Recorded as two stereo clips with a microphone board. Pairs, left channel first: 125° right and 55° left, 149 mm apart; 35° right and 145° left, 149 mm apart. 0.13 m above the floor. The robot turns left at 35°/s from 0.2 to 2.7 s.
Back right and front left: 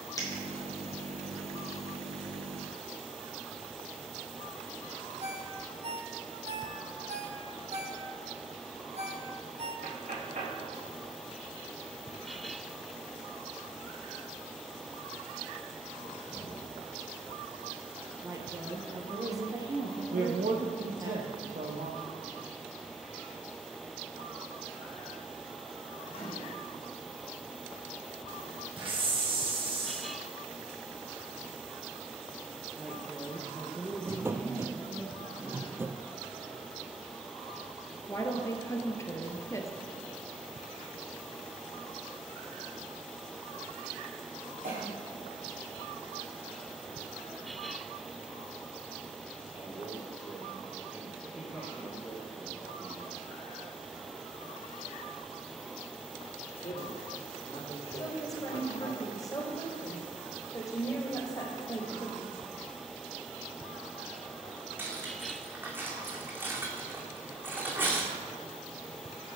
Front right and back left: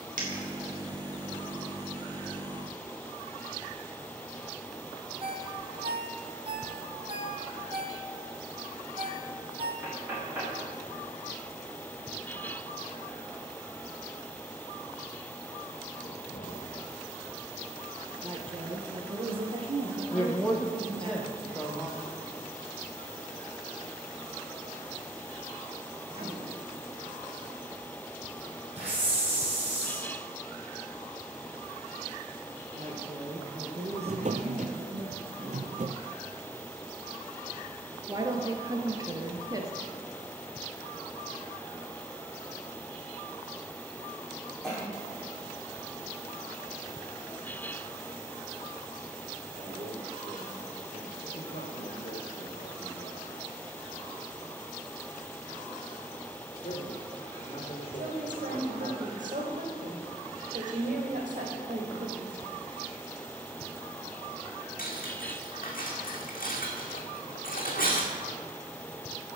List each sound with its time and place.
0.2 s a dropped coin: 170° left, 4.5 m; by 0.4 s 160° left, 4.5 m
5.2 s a ringtone: 95° left, 1.8 m
9.8 s knocking: 75° left, 5 m
16.0 s a cupboard door: 50° right, 1.9 m
18.2 s a woman speaking: 110° left, 2 m
20.1 s a man speaking: 50° left, 2.5 m
26.1 s a microwave: 170° right, 3.5 m
28.8 s a hiss: 105° left, 3.5 m
32.7 s a woman speaking: 155° left, 1.8 m
34.0 s a drawer: 130° left, 0.6 m
38.1 s a woman speaking: 175° right, 1.5 m
44.6 s a cough: 50° left, 5 m
49.5 s a man speaking: 125° left, 3 m
51.4 s a man speaking: 30° right, 2.5 m
56.6 s a man speaking: 75° right, 4.5 m
57.9 s a woman speaking: 170° left, 3.5 m
64.8 s cutlery clinking: 20° right, 3 m